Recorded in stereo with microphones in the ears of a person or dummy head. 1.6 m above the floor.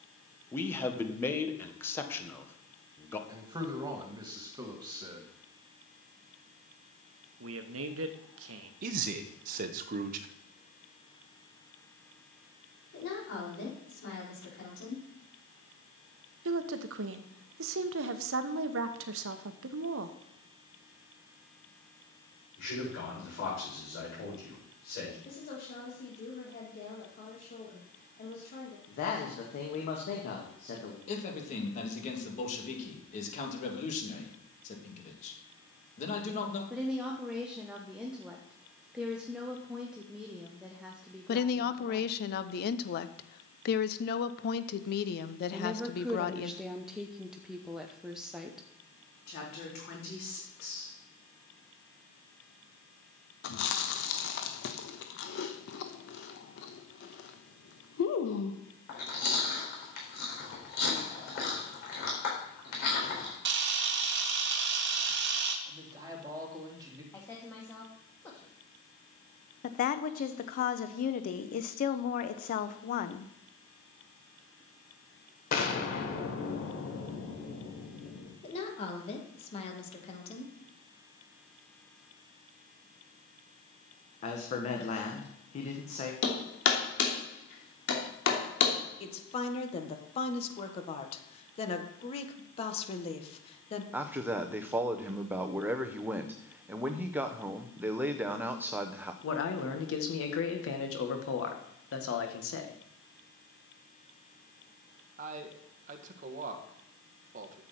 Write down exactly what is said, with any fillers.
We have been made an exception of. God. And further on, Missus Phillips said, "We have named it Cain." "Is it?" said Scrooge. "But not all of it," smiled Mister Pendleton. He looked at the Queen, who seemed to have suddenly wrapped herself up in wool. "You should have gone to the foxes, as I told you," said Missus O'Shaughnessy drew her head down at Father's shoulder, and was trying to... "That is the thing we must think of," said the... "If everything that is against the Bolsheviki is counter-revolutionary," said Pinkovich, "then I do not know..." But in the operation of the intellect, there is no appointed medium that has to be... But in the operation of the intellect, there is no appointed medium that has to be brought in... I never could understand taking to people at first sight. Chapter twenty-six. Hmm. The diabolical ingenuity. I said to myself, look. But that which is the cause of unity is still more itself one. But not all of it, smiled Mister Pendleton. As for Ned Land, he didn't say... It's finer than the finest work of art, than a Greek bas-relief, than... After that, they followed him about wherever he went, and when he got home, they lay down outside the house. What I learned gives me a great advantage over Polar. That's all I can say. I... I took a walk, Walter.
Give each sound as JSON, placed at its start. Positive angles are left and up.
{"t": 0.5, "sound": "a man speaking", "side_deg": 10, "distance_m": 1.3}
{"t": 3.3, "sound": "a man speaking", "side_deg": -20, "distance_m": 1.5}
{"t": 7.4, "sound": "a man speaking", "side_deg": -85, "distance_m": 1.0}
{"t": 8.8, "sound": "a man speaking", "side_deg": -55, "distance_m": 0.7}
{"t": 12.9, "sound": "a woman speaking", "side_deg": 75, "distance_m": 5.0}
{"t": 16.4, "sound": "a woman speaking", "side_deg": -85, "distance_m": 0.9}
{"t": 22.6, "sound": "a man speaking", "side_deg": 80, "distance_m": 6.5}
{"t": 25.2, "sound": "a woman speaking", "side_deg": 55, "distance_m": 2.0}
{"t": 28.9, "sound": "a man speaking", "side_deg": 60, "distance_m": 1.8}
{"t": 31.1, "sound": "a man speaking", "side_deg": 45, "distance_m": 2.5}
{"t": 36.7, "sound": "a woman speaking", "side_deg": -5, "distance_m": 1.2}
{"t": 41.3, "sound": "a woman speaking", "side_deg": 60, "distance_m": 0.8}
{"t": 45.5, "sound": "a woman speaking", "side_deg": -5, "distance_m": 0.7}
{"t": 49.3, "sound": "a woman speaking", "side_deg": 65, "distance_m": 3.5}
{"t": 53.4, "sound": "chewing", "side_deg": 65, "distance_m": 1.1}
{"t": 58.9, "sound": "chewing", "side_deg": 65, "distance_m": 4.0}
{"t": 63.5, "sound": "a camera shutter", "side_deg": -75, "distance_m": 1.3}
{"t": 65.7, "sound": "a man speaking", "side_deg": -25, "distance_m": 3.0}
{"t": 67.1, "sound": "a woman speaking", "side_deg": 15, "distance_m": 2.0}
{"t": 69.6, "sound": "a woman speaking", "side_deg": 50, "distance_m": 0.9}
{"t": 75.5, "sound": "an explosion", "side_deg": 50, "distance_m": 2.0}
{"t": 78.4, "sound": "a woman speaking", "side_deg": 35, "distance_m": 2.0}
{"t": 84.2, "sound": "a man speaking", "side_deg": 40, "distance_m": 1.5}
{"t": 86.2, "sound": "hammering", "side_deg": 75, "distance_m": 2.5}
{"t": 89.0, "sound": "a woman speaking", "side_deg": 35, "distance_m": 1.5}
{"t": 93.9, "sound": "a man speaking", "side_deg": -10, "distance_m": 0.5}
{"t": 99.2, "sound": "a man speaking", "side_deg": 85, "distance_m": 1.6}
{"t": 105.2, "sound": "a man speaking", "side_deg": -50, "distance_m": 1.4}